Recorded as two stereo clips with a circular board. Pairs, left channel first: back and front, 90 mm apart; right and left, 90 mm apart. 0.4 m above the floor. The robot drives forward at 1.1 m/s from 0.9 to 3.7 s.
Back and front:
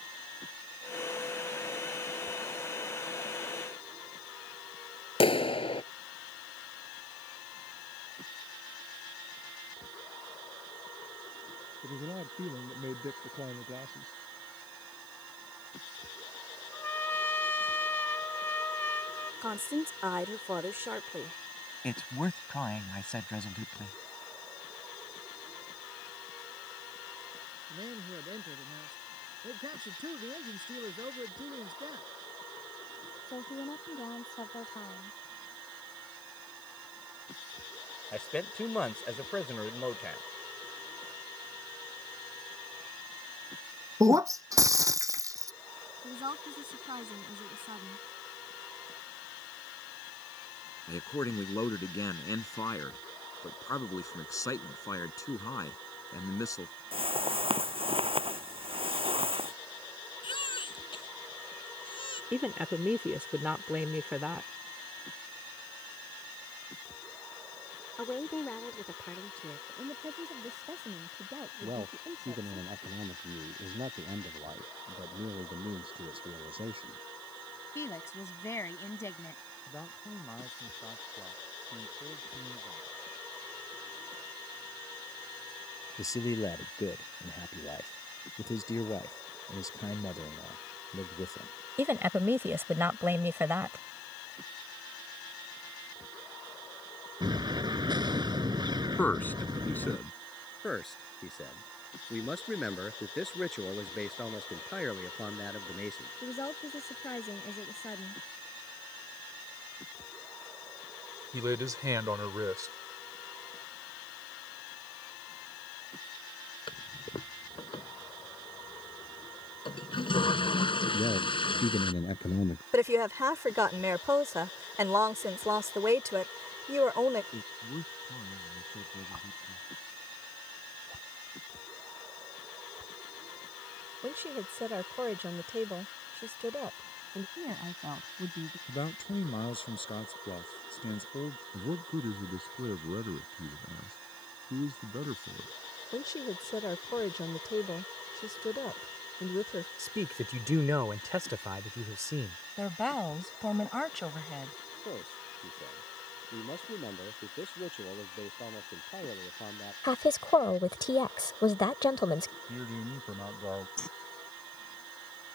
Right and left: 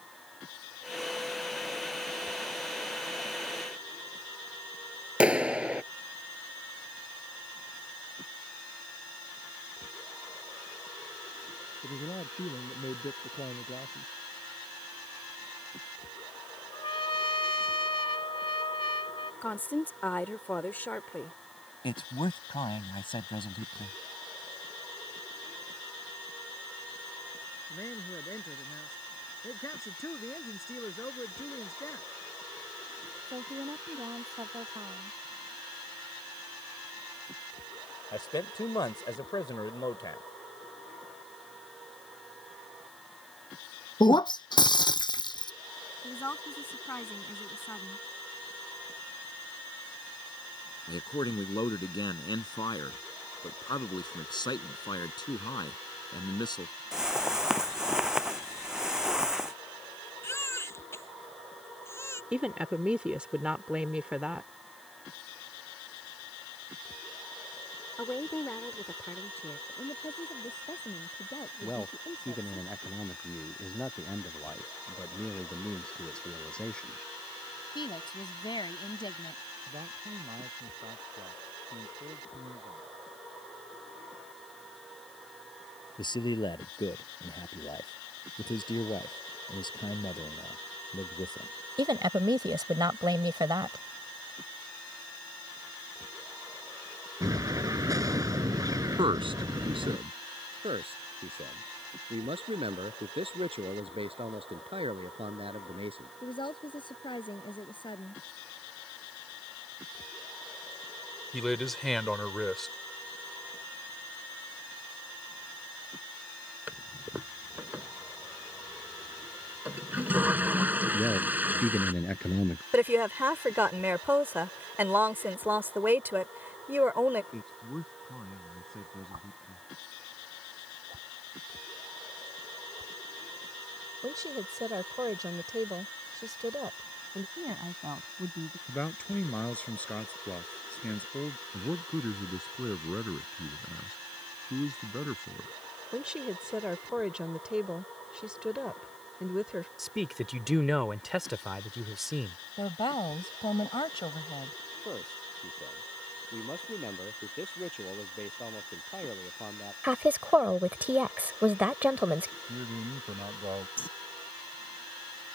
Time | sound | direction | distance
5.2 | a clap | 165° left | ?
11.8 | a man speaking | 50° right | ?
16.7 | a trumpet | 115° right | ?
19.4 | a woman speaking | 40° right | ?
21.8 | a man speaking | 100° right | ?
27.7 | a man speaking | 35° right | ?
33.3 | a woman speaking | 140° left | ?
38.1 | a man speaking | 105° right | ?
44.0 | breaking glass | 50° right | ?
46.0 | a woman speaking | 25° right | ?
50.9 | a man speaking | 130° right | ?
56.9 | a whoosh | 5° left | ?
60.2 | a baby crying | 155° right | ?
62.3 | a woman speaking | 40° left | ?
68.0 | a woman speaking | 130° right | ?
69.7 | a woman speaking | 50° right | ?
71.6 | a man speaking | 10° right | ?
77.8 | a woman speaking | 120° right | ?
79.7 | a man speaking | 95° left | ?
86.0 | a man speaking | 130° right | ?
91.8 | a woman speaking | 60° left | ?
97.2 | an explosion | 40° left | ?
99.0 | a man speaking | 110° left | ?
100.6 | a man speaking | 90° left | ?
106.2 | a woman speaking | 120° right | ?
111.3 | a man speaking | 5° right | ?
116.7 | a toilet flushing | 160° left | ?
120.9 | a man speaking | 170° right | ?
122.7 | a woman speaking | 35° left | ?
127.3 | a man speaking | 175° right | ?
129.1 | a whoosh | 60° left | ?
134.0 | a woman speaking | 60° left | ?
137.4 | a woman speaking | 45° left | ?
138.7 | a man speaking | 165° right | ?
141.5 | a man speaking | 5° left | ?
145.9 | a woman speaking | 165° left | ?
149.8 | a man speaking | 5° left | ?
152.6 | a woman speaking | 90° right | ?
154.8 | a man speaking | 175° right | ?
159.8 | a woman speaking | 160° left | ?
162.4 | a man speaking | 65° left | ?
163.8 | a bird | 100° right | ?